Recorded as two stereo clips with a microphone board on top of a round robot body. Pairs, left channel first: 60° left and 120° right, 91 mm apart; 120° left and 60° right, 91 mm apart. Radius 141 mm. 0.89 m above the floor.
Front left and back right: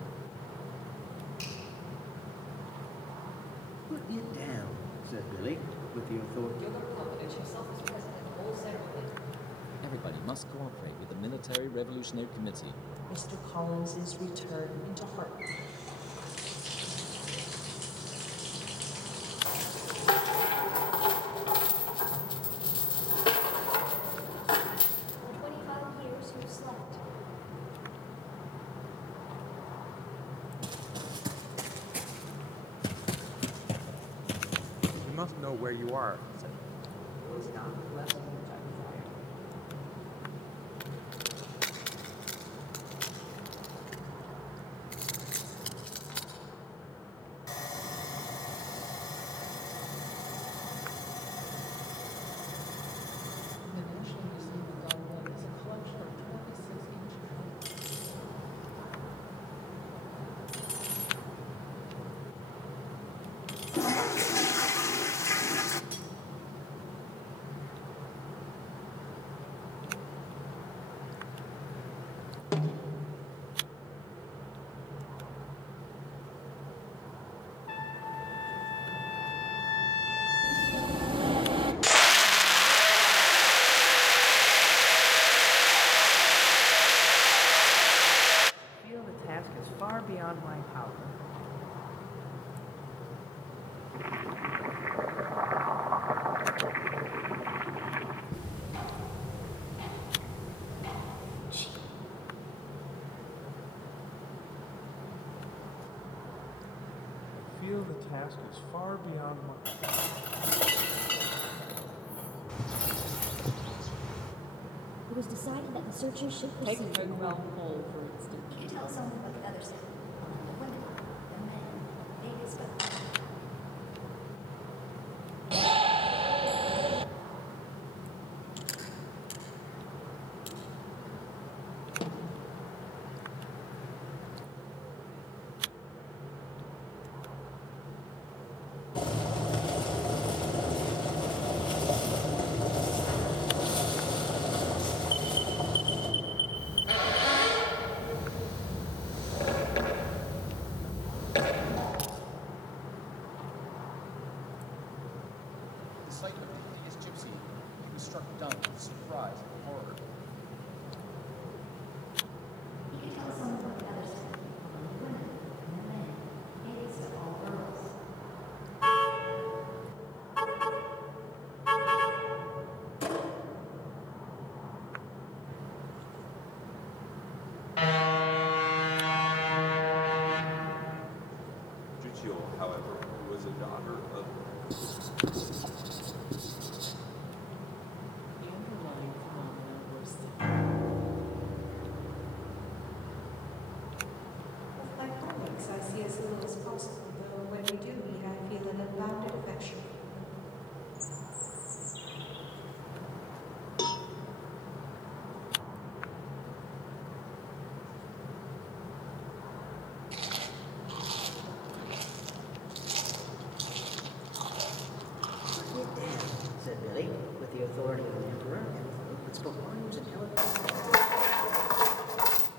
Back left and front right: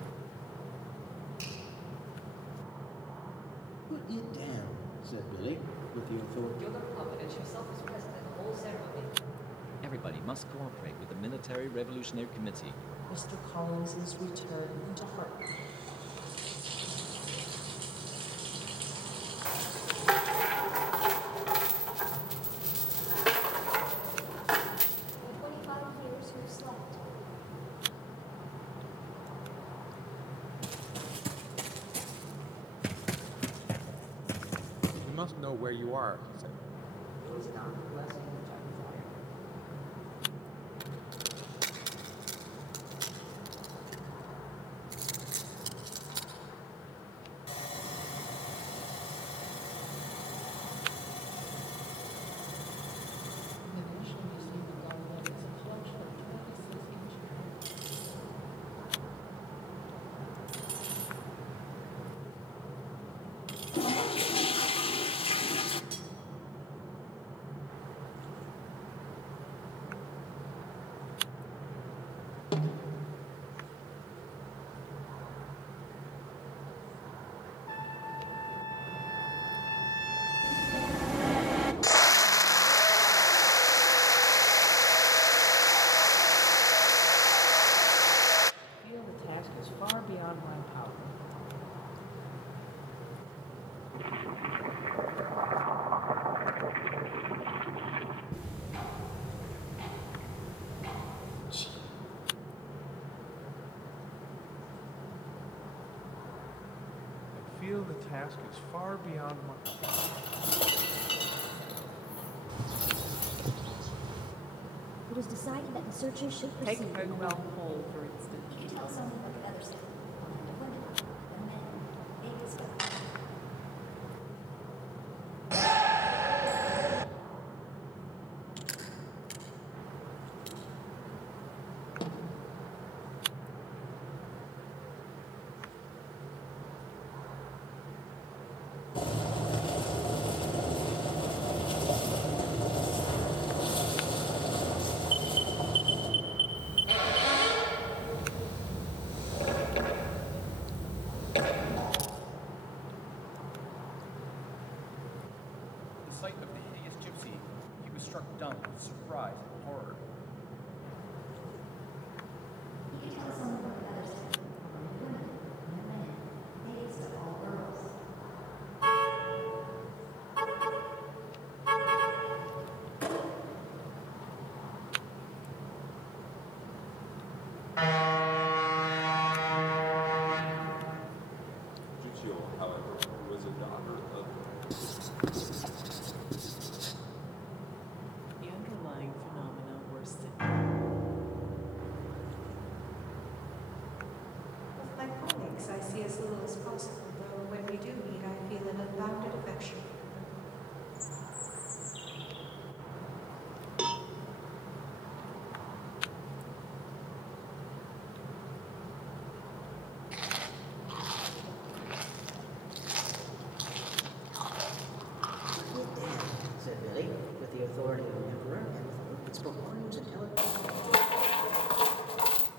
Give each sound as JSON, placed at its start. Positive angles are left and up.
{"t": 1.4, "sound": "a finger snap", "azimuth_deg": 0, "distance_m": 10.0}
{"t": 3.9, "sound": "a man speaking", "azimuth_deg": 130, "distance_m": 2.5}
{"t": 6.6, "sound": "a man speaking", "azimuth_deg": 40, "distance_m": 6.5}
{"t": 9.8, "sound": "a man speaking", "azimuth_deg": 45, "distance_m": 0.6}
{"t": 13.1, "sound": "a woman speaking", "azimuth_deg": 90, "distance_m": 4.0}
{"t": 15.4, "sound": "a running tap", "azimuth_deg": -35, "distance_m": 2.0}
{"t": 19.4, "sound": "a rattle", "azimuth_deg": 25, "distance_m": 1.4}
{"t": 25.3, "sound": "a woman speaking", "azimuth_deg": 75, "distance_m": 4.5}
{"t": 30.6, "sound": "running footsteps", "azimuth_deg": -85, "distance_m": 1.4}
{"t": 35.1, "sound": "a man speaking", "azimuth_deg": -75, "distance_m": 0.9}
{"t": 37.2, "sound": "a man speaking", "azimuth_deg": -5, "distance_m": 6.5}
{"t": 40.8, "sound": "a crack", "azimuth_deg": -15, "distance_m": 0.7}
{"t": 47.5, "sound": "sawing", "azimuth_deg": 115, "distance_m": 1.4}
{"t": 53.7, "sound": "a woman speaking", "azimuth_deg": 105, "distance_m": 6.0}
{"t": 57.6, "sound": "cutlery clinking", "azimuth_deg": -25, "distance_m": 3.0}
{"t": 63.7, "sound": "a toilet flushing", "azimuth_deg": 120, "distance_m": 0.6}
{"t": 65.9, "sound": "cutlery clinking", "azimuth_deg": -45, "distance_m": 2.0}
{"t": 72.5, "sound": "a snare drum", "azimuth_deg": 120, "distance_m": 2.5}
{"t": 77.7, "sound": "a trumpet", "azimuth_deg": 75, "distance_m": 5.5}
{"t": 80.4, "sound": "breathing", "azimuth_deg": -145, "distance_m": 1.9}
{"t": 81.8, "sound": "a scream", "azimuth_deg": 150, "distance_m": 0.5}
{"t": 88.6, "sound": "a man speaking", "azimuth_deg": 130, "distance_m": 1.8}
{"t": 93.9, "sound": "boiling", "azimuth_deg": -55, "distance_m": 1.5}
{"t": 98.3, "sound": "ticking", "azimuth_deg": 20, "distance_m": 8.0}
{"t": 101.5, "sound": "whispering", "azimuth_deg": 130, "distance_m": 3.0}
{"t": 107.3, "sound": "a man speaking", "azimuth_deg": 35, "distance_m": 1.7}
{"t": 109.7, "sound": "dishes clattering", "azimuth_deg": 130, "distance_m": 3.0}
{"t": 112.5, "sound": "a bird", "azimuth_deg": -20, "distance_m": 1.0}
{"t": 115.1, "sound": "a woman speaking", "azimuth_deg": -115, "distance_m": 1.4}
{"t": 116.6, "sound": "a woman speaking", "azimuth_deg": -125, "distance_m": 2.0}
{"t": 118.5, "sound": "a woman speaking", "azimuth_deg": 90, "distance_m": 7.5}
{"t": 122.8, "sound": "a camera shutter", "azimuth_deg": 40, "distance_m": 3.5}
{"t": 125.5, "sound": "a shout", "azimuth_deg": -120, "distance_m": 0.7}
{"t": 128.6, "sound": "crushing", "azimuth_deg": 40, "distance_m": 4.0}
{"t": 132.0, "sound": "a snare drum", "azimuth_deg": 90, "distance_m": 2.0}
{"t": 138.9, "sound": "boiling", "azimuth_deg": 95, "distance_m": 4.5}
{"t": 145.1, "sound": "an alarm", "azimuth_deg": 15, "distance_m": 4.0}
{"t": 146.6, "sound": "a squeak", "azimuth_deg": 105, "distance_m": 9.5}
{"t": 152.0, "sound": "a crack", "azimuth_deg": 165, "distance_m": 0.8}
{"t": 156.1, "sound": "a man speaking", "azimuth_deg": -170, "distance_m": 2.0}
{"t": 162.9, "sound": "a woman speaking", "azimuth_deg": 75, "distance_m": 7.0}
{"t": 168.8, "sound": "a car horn", "azimuth_deg": -20, "distance_m": 5.0}
{"t": 173.0, "sound": "a thud", "azimuth_deg": 45, "distance_m": 7.5}
{"t": 177.8, "sound": "a car horn", "azimuth_deg": 60, "distance_m": 2.5}
{"t": 182.0, "sound": "a man speaking", "azimuth_deg": 110, "distance_m": 2.5}
{"t": 184.7, "sound": "writing", "azimuth_deg": -145, "distance_m": 1.4}
{"t": 188.4, "sound": "a woman speaking", "azimuth_deg": 35, "distance_m": 3.0}
{"t": 190.4, "sound": "a piano", "azimuth_deg": 40, "distance_m": 5.5}
{"t": 194.8, "sound": "a woman speaking", "azimuth_deg": 35, "distance_m": 5.0}
{"t": 200.9, "sound": "a bird", "azimuth_deg": 115, "distance_m": 3.0}
{"t": 203.8, "sound": "a cowbell", "azimuth_deg": 20, "distance_m": 1.1}
{"t": 210.1, "sound": "chewing", "azimuth_deg": -135, "distance_m": 0.5}
{"t": 215.6, "sound": "a man speaking", "azimuth_deg": -5, "distance_m": 4.0}
{"t": 220.4, "sound": "a rattle", "azimuth_deg": 115, "distance_m": 1.0}